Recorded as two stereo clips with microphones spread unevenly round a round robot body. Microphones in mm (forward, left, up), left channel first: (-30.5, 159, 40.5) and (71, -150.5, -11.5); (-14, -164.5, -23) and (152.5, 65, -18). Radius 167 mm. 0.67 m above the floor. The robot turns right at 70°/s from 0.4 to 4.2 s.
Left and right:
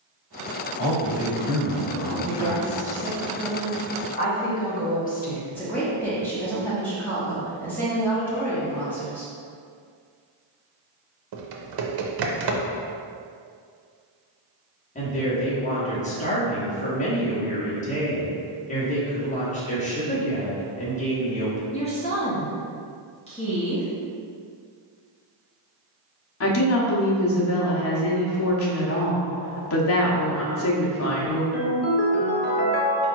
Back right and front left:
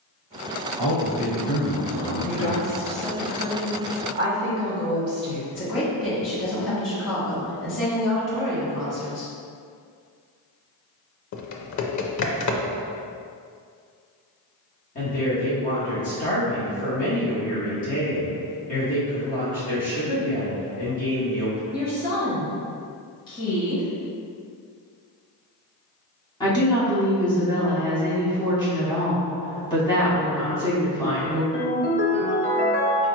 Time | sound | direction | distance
0.8 | a man speaking | 70° left | 1.5 m
2.2 | a woman speaking | 90° right | 1.0 m
5.5 | a woman speaking | 160° right | 1.3 m
11.3 | typing on a keyboard | 100° right | 0.7 m
14.9 | a woman speaking | straight behind | 1.3 m
21.7 | a woman speaking | straight behind | 0.9 m
26.4 | a woman speaking | 160° left | 0.9 m
31.5 | a ringtone | 170° left | 0.7 m